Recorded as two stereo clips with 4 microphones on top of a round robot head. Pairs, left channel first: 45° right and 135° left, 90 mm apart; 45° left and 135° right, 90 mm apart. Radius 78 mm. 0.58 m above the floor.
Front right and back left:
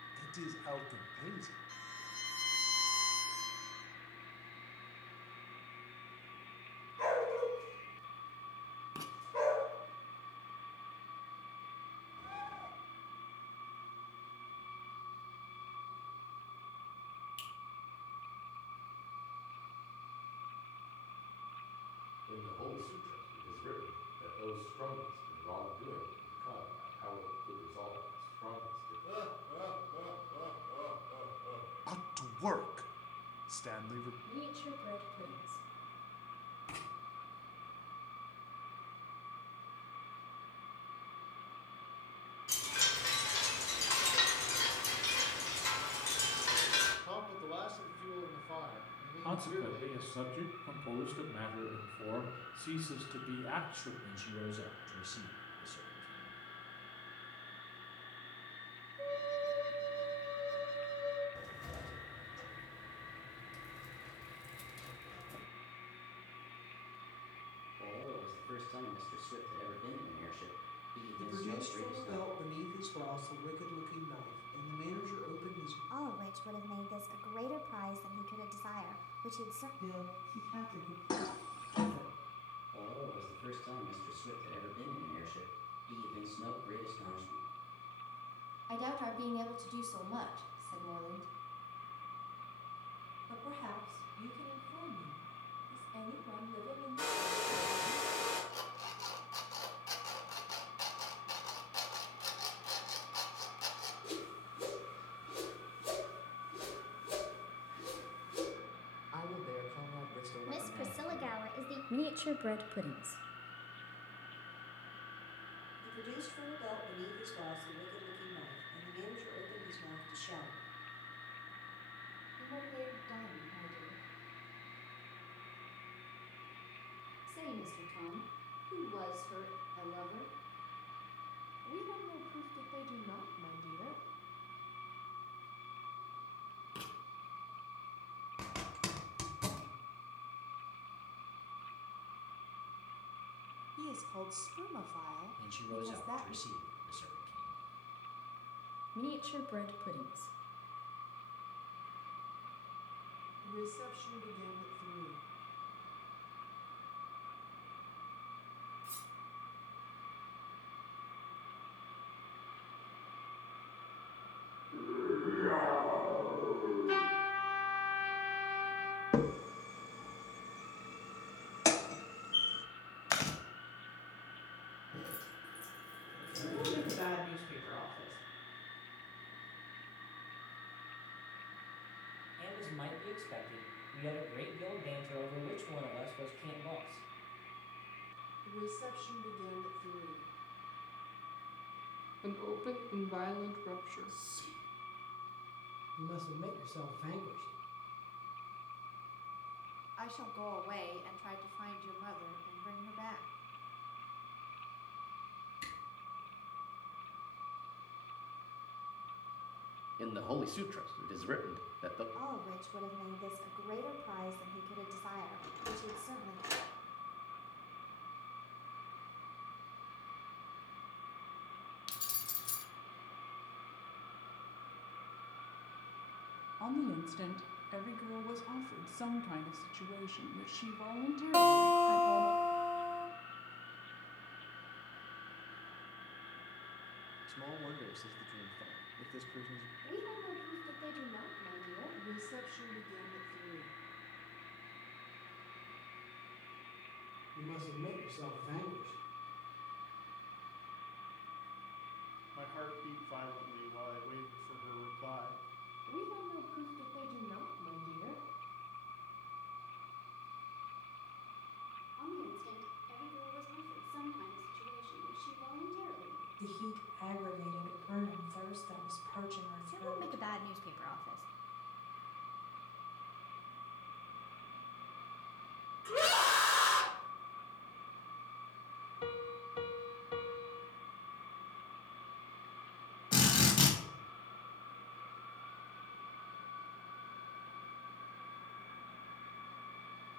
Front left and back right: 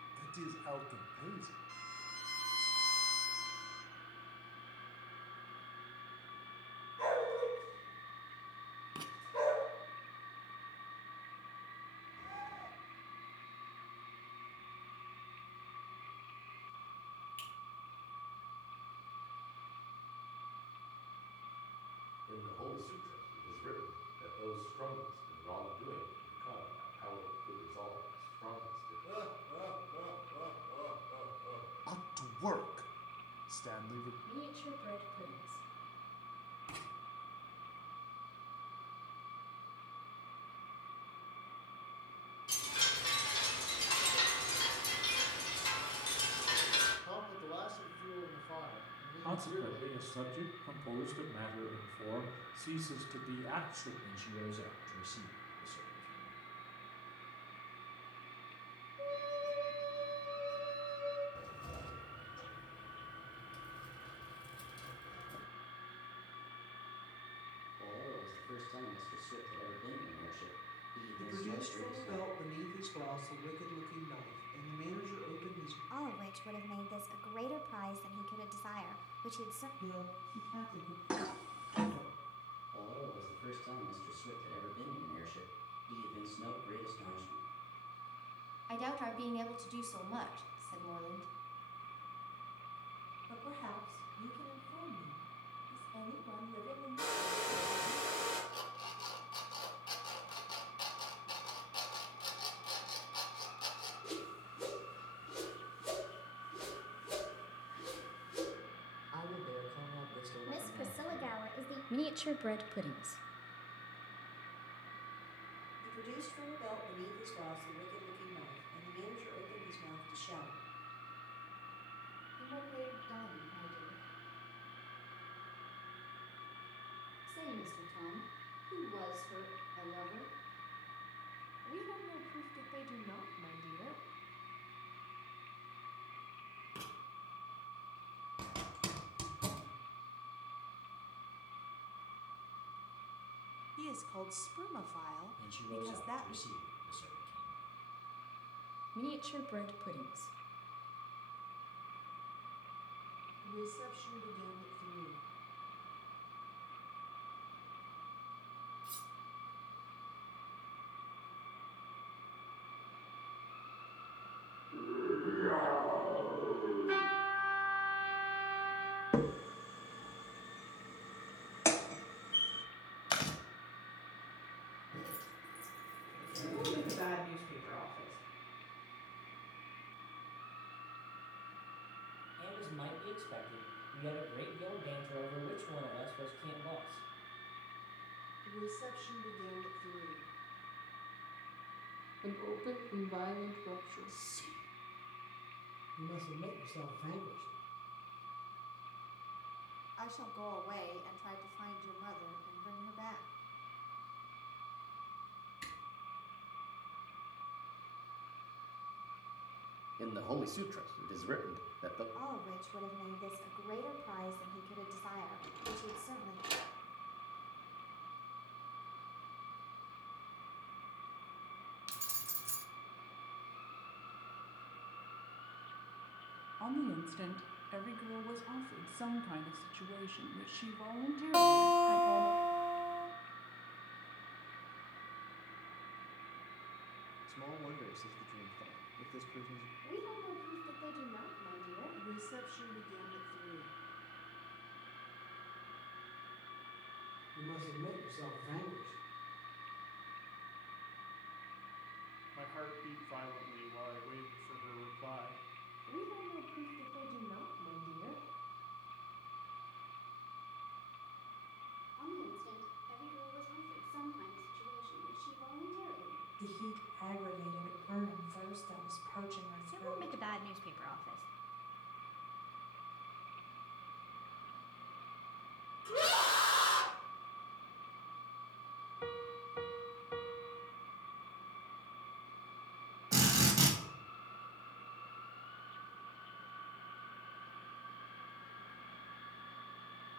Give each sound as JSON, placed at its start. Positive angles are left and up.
{"t": 0.2, "sound": "a man speaking", "azimuth_deg": -80, "distance_m": 0.9}
{"t": 1.7, "sound": "a violin", "azimuth_deg": -5, "distance_m": 3.5}
{"t": 7.0, "sound": "a dog barking", "azimuth_deg": 5, "distance_m": 3.5}
{"t": 8.9, "sound": "writing", "azimuth_deg": -175, "distance_m": 0.6}
{"t": 12.2, "sound": "a bird", "azimuth_deg": -150, "distance_m": 1.4}
{"t": 17.4, "sound": "a finger snap", "azimuth_deg": -20, "distance_m": 1.7}
{"t": 22.3, "sound": "a man speaking", "azimuth_deg": -30, "distance_m": 3.5}
{"t": 29.0, "sound": "laughter", "azimuth_deg": -20, "distance_m": 2.5}
{"t": 31.9, "sound": "a man speaking", "azimuth_deg": 40, "distance_m": 0.8}
{"t": 34.3, "sound": "a woman speaking", "azimuth_deg": -30, "distance_m": 4.5}
{"t": 36.7, "sound": "writing", "azimuth_deg": -105, "distance_m": 2.0}
{"t": 42.5, "sound": "a chime", "azimuth_deg": 10, "distance_m": 2.0}
{"t": 47.0, "sound": "a man speaking", "azimuth_deg": 30, "distance_m": 1.5}
{"t": 49.2, "sound": "a man speaking", "azimuth_deg": -110, "distance_m": 1.5}
{"t": 54.0, "sound": "a man speaking", "azimuth_deg": 0, "distance_m": 3.5}
{"t": 59.0, "sound": "a flute", "azimuth_deg": -95, "distance_m": 1.4}
{"t": 61.4, "sound": "a cupboard door", "azimuth_deg": 50, "distance_m": 1.3}
{"t": 67.8, "sound": "a man speaking", "azimuth_deg": 25, "distance_m": 1.4}
{"t": 71.2, "sound": "a woman speaking", "azimuth_deg": -30, "distance_m": 2.5}
{"t": 75.9, "sound": "a woman speaking", "azimuth_deg": 140, "distance_m": 0.8}
{"t": 79.8, "sound": "a man speaking", "azimuth_deg": 10, "distance_m": 4.0}
{"t": 81.1, "sound": "a toilet flushing", "azimuth_deg": -55, "distance_m": 0.8}
{"t": 82.7, "sound": "a man speaking", "azimuth_deg": -20, "distance_m": 4.5}
{"t": 88.7, "sound": "a woman speaking", "azimuth_deg": 140, "distance_m": 1.6}
{"t": 93.3, "sound": "a woman speaking", "azimuth_deg": -20, "distance_m": 4.0}
{"t": 97.0, "sound": "a hair dryer", "azimuth_deg": -5, "distance_m": 3.5}
{"t": 98.5, "sound": "an alarm clock", "azimuth_deg": 10, "distance_m": 0.9}
{"t": 104.0, "sound": "a whoosh", "azimuth_deg": -35, "distance_m": 2.0}
{"t": 109.1, "sound": "a man speaking", "azimuth_deg": -105, "distance_m": 1.7}
{"t": 110.5, "sound": "a woman speaking", "azimuth_deg": 30, "distance_m": 1.0}
{"t": 111.9, "sound": "a woman speaking", "azimuth_deg": 150, "distance_m": 0.6}
{"t": 115.8, "sound": "a woman speaking", "azimuth_deg": -30, "distance_m": 4.0}
{"t": 122.4, "sound": "a woman speaking", "azimuth_deg": -25, "distance_m": 3.0}
{"t": 127.3, "sound": "a woman speaking", "azimuth_deg": -95, "distance_m": 1.9}
{"t": 131.7, "sound": "a woman speaking", "azimuth_deg": -40, "distance_m": 1.4}
{"t": 136.8, "sound": "writing", "azimuth_deg": -75, "distance_m": 1.3}
{"t": 138.4, "sound": "a zipper", "azimuth_deg": -140, "distance_m": 1.1}
{"t": 143.8, "sound": "a woman speaking", "azimuth_deg": 140, "distance_m": 0.8}
{"t": 145.4, "sound": "a man speaking", "azimuth_deg": 35, "distance_m": 1.6}
{"t": 148.9, "sound": "a woman speaking", "azimuth_deg": -30, "distance_m": 1.0}
{"t": 153.4, "sound": "a woman speaking", "azimuth_deg": -115, "distance_m": 1.8}
{"t": 158.8, "sound": "cutlery clinking", "azimuth_deg": -160, "distance_m": 1.0}
{"t": 164.7, "sound": "a scream", "azimuth_deg": -15, "distance_m": 4.0}
{"t": 166.7, "sound": "a trumpet", "azimuth_deg": -60, "distance_m": 2.5}
{"t": 169.1, "sound": "a crack", "azimuth_deg": -5, "distance_m": 0.7}
{"t": 173.1, "sound": "chewing", "azimuth_deg": 10, "distance_m": 0.6}
{"t": 174.9, "sound": "dripping", "azimuth_deg": 5, "distance_m": 4.5}
{"t": 176.4, "sound": "a woman speaking", "azimuth_deg": -20, "distance_m": 4.5}
{"t": 182.4, "sound": "a man speaking", "azimuth_deg": -130, "distance_m": 1.6}
{"t": 188.4, "sound": "a woman speaking", "azimuth_deg": -25, "distance_m": 3.0}
{"t": 192.2, "sound": "a woman speaking", "azimuth_deg": -135, "distance_m": 1.2}
{"t": 194.1, "sound": "whispering", "azimuth_deg": 130, "distance_m": 1.3}
{"t": 196.0, "sound": "a man speaking", "azimuth_deg": 5, "distance_m": 3.0}
{"t": 200.0, "sound": "a woman speaking", "azimuth_deg": 25, "distance_m": 1.2}
{"t": 205.6, "sound": "a camera shutter", "azimuth_deg": -40, "distance_m": 3.5}
{"t": 210.0, "sound": "a man speaking", "azimuth_deg": -155, "distance_m": 0.9}
{"t": 212.2, "sound": "a woman speaking", "azimuth_deg": 95, "distance_m": 1.0}
{"t": 215.4, "sound": "a sliding door", "azimuth_deg": -165, "distance_m": 0.8}
{"t": 221.9, "sound": "keys jangling", "azimuth_deg": -75, "distance_m": 0.6}
{"t": 226.6, "sound": "a woman speaking", "azimuth_deg": -75, "distance_m": 0.9}
{"t": 231.3, "sound": "a guitar", "azimuth_deg": 170, "distance_m": 1.3}
{"t": 237.3, "sound": "a man speaking", "azimuth_deg": 45, "distance_m": 0.8}
{"t": 239.8, "sound": "a woman speaking", "azimuth_deg": -10, "distance_m": 2.0}
{"t": 242.0, "sound": "a woman speaking", "azimuth_deg": -170, "distance_m": 1.0}
{"t": 247.3, "sound": "a man speaking", "azimuth_deg": -60, "distance_m": 2.5}
{"t": 252.3, "sound": "a man speaking", "azimuth_deg": -70, "distance_m": 1.2}
{"t": 255.9, "sound": "a woman speaking", "azimuth_deg": -70, "distance_m": 1.6}
{"t": 262.0, "sound": "a woman speaking", "azimuth_deg": -60, "distance_m": 2.5}
{"t": 266.4, "sound": "a woman speaking", "azimuth_deg": -10, "distance_m": 4.0}
{"t": 269.7, "sound": "a woman speaking", "azimuth_deg": -60, "distance_m": 0.8}
{"t": 275.9, "sound": "a scream", "azimuth_deg": 20, "distance_m": 2.0}
{"t": 279.0, "sound": "a piano", "azimuth_deg": -25, "distance_m": 0.6}
{"t": 283.1, "sound": "a drill", "azimuth_deg": -80, "distance_m": 1.7}